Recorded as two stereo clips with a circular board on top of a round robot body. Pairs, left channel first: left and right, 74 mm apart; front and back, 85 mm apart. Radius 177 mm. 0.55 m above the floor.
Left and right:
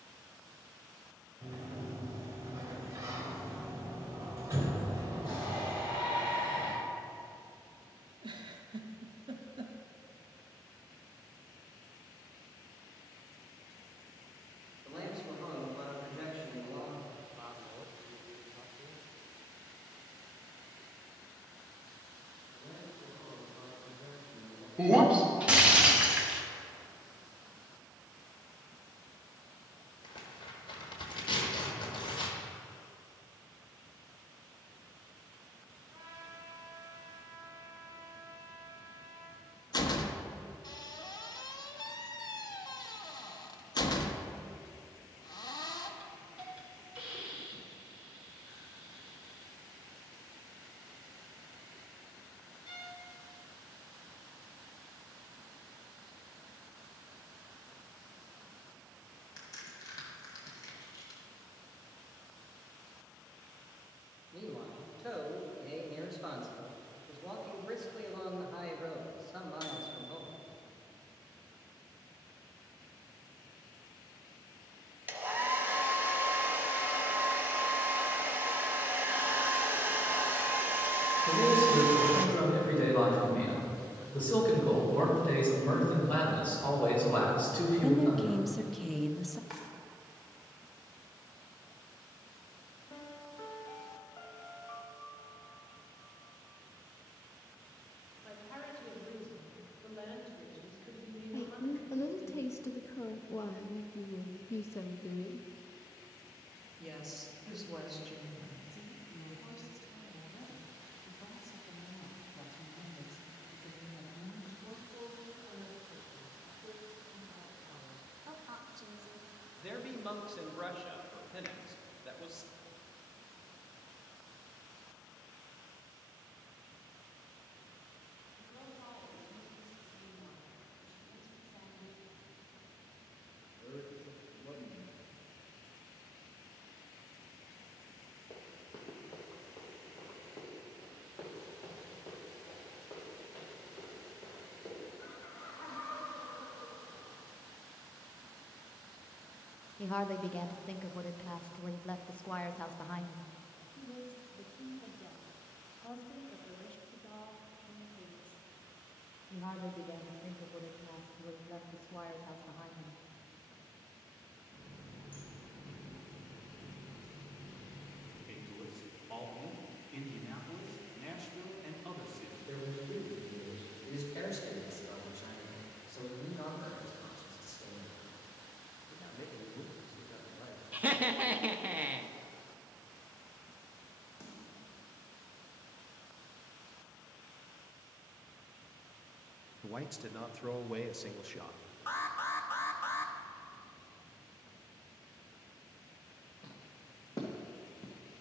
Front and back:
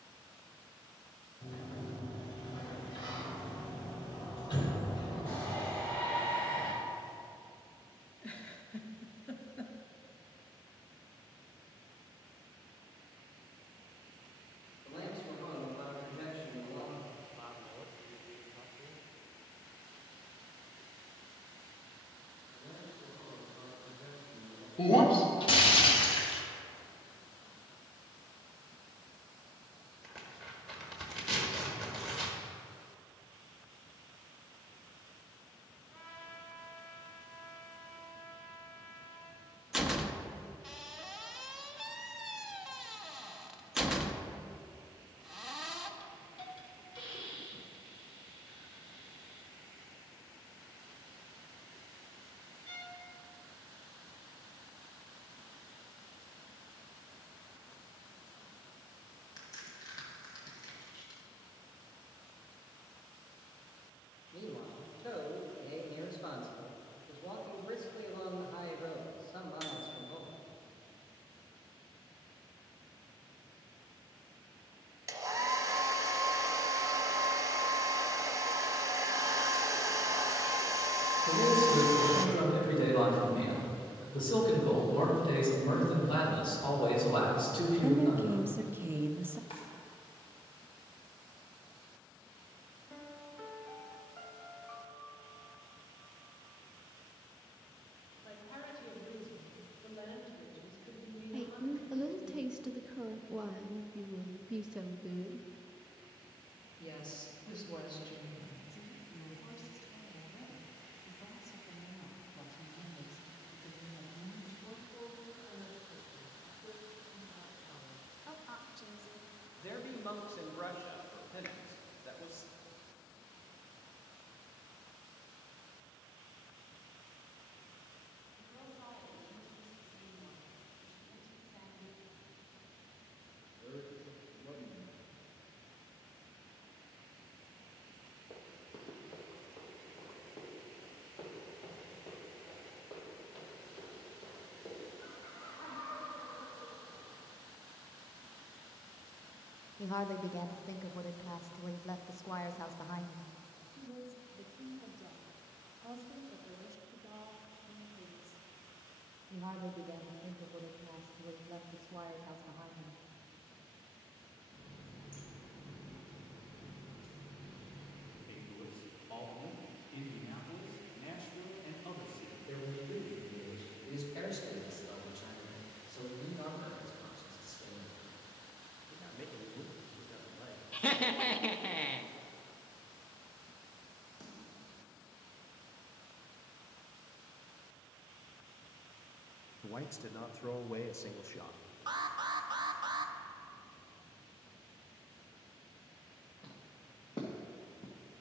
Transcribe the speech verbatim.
The lamps were hung by a projection in the lobby. Bob Miller, who you need to talk to? The lamps were hung by a projection in the lobby. Whoops! Meanwhile, Toad, being irresponsible, was walking briskly along the high road, some miles from home. The latest with the humdrum everyday life of Mia. The silken cold, warmth days of mirth and gladness always wax too few in their number. Games arcade, the a little taste of the currant wine, if you will, be so good. Yes, here's Wes Junior See, your horse is tired already. We brought something along. Want some appendix? It's a game of moons. One soldier, an electrician. A bridge without power. Oh, options. There be monks in Brescia for penance. That was... The girl's tired. She must miss the cinema. Does she eat a sandwich? Where is the money man? He hardly began to think of what had passed till he left the squire's house behind him. He was the king of death, husband of the wretched dog and the pigs. He hardly began to think of what had passed till he left the squire's house behind him. Saint Louis, Albany, Indianapolis, Nashville, and other cities. There were three universities. These airstations fell in Chinatown, so we leaned on Burns' conscience to stay in town. We can't make any movies without the light. The Whites did not throw away a single shot.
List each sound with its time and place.
1.4 s a sliding door: 35° right, 1.4 m
5.3 s a shout: 60° left, 3 m
8.2 s a giggle: 75° right, 0.6 m
14.8 s a man speaking: 10° right, 2.5 m
17.4 s a man speaking: 95° right, 1.1 m
22.5 s a man speaking: 60° left, 3.5 m
24.8 s breaking glass: 15° right, 1.0 m
30.0 s tearing paper: 85° left, 1.2 m
35.9 s a trumpet: 65° right, 1.6 m
39.7 s a door slam: 95° left, 0.8 m
46.0 s a hiss: 15° right, 2 m
52.6 s a violin: 70° left, 1.5 m
59.4 s a crack: 45° left, 1.4 m
64.3 s a man speaking: 5° right, 1.8 m
69.6 s a microwave: 90° left, 0.9 m
75.1 s a hair dryer: 145° right, 1.0 m
81.3 s a man speaking: 25° left, 2.5 m
87.8 s a woman speaking: straight behind, 0.7 m
89.5 s a drawer: 5° left, 1.7 m
92.9 s a piano: 70° left, 1.1 m
98.2 s a woman speaking: 20° left, 2 m
101.3 s a woman speaking: 105° left, 0.6 m
106.8 s a woman speaking: 5° right, 2.0 m
108.7 s a woman speaking: 50° left, 1.6 m
114.6 s a woman speaking: 50° right, 1.6 m
118.3 s a woman speaking: 85° right, 0.9 m
119.6 s a man speaking: 15° right, 1.3 m
121.4 s a finger snap: 60° left, 0.7 m
128.4 s a woman speaking: 60° left, 2.5 m
133.6 s a man speaking: 50° left, 1.5 m
138.3 s running footsteps: 50° left, 0.9 m; by 144.8 s 35° left, 5 m
145.0 s laughter: 45° left, 1.6 m
149.8 s a woman speaking: 25° left, 0.7 m
153.8 s a woman speaking: 155° left, 1.1 m
159.3 s a woman speaking: 145° left, 0.8 m
164.5 s a running tap: 25° left, 3.5 m
168.3 s a man speaking: straight ahead, 1.5 m
172.5 s a man speaking: 20° right, 3 m
173.8 s a man speaking: 40° left, 2.5 m
178.8 s a man speaking: 70° left, 1.1 m
180.7 s laughter: 55° right, 0.7 m
184.2 s a snare drum: 35° left, 1.6 m
189.6 s a man speaking: 5° right, 0.7 m
191.9 s an alarm: 150° left, 0.6 m
196.4 s footsteps: 60° left, 2 m; by 197.9 s 5° left, 1.5 m